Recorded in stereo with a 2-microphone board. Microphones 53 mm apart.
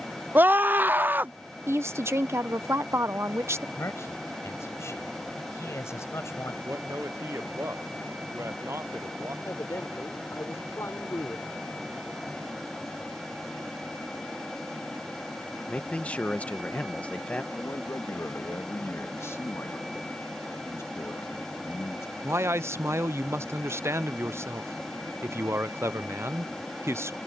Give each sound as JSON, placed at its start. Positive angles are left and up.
{"t": 0.3, "sound": "a scream", "side_deg": -40}
{"t": 1.7, "sound": "a woman speaking", "side_deg": -60}
{"t": 3.8, "sound": "a man speaking", "side_deg": 60}
{"t": 6.6, "sound": "a man speaking", "side_deg": -55}
{"t": 9.4, "sound": "a man speaking", "side_deg": 65}
{"t": 15.7, "sound": "a man speaking", "side_deg": 25}
{"t": 17.5, "sound": "a man speaking", "side_deg": 60}
{"t": 22.2, "sound": "a man speaking", "side_deg": -55}